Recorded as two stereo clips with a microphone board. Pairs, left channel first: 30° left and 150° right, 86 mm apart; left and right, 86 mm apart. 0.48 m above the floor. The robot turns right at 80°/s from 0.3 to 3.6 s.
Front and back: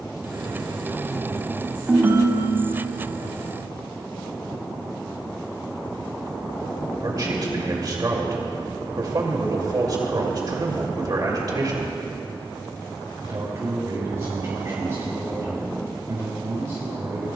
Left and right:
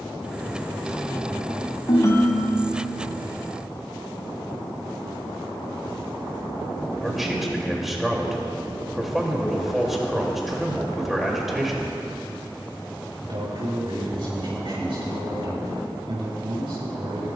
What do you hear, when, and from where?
1.9 s a ringtone: 130° left, 1.2 m; by 3.1 s 135° right, 1.2 m
7.0 s a man speaking: straight behind, 2 m
13.2 s a man speaking: 100° right, 4 m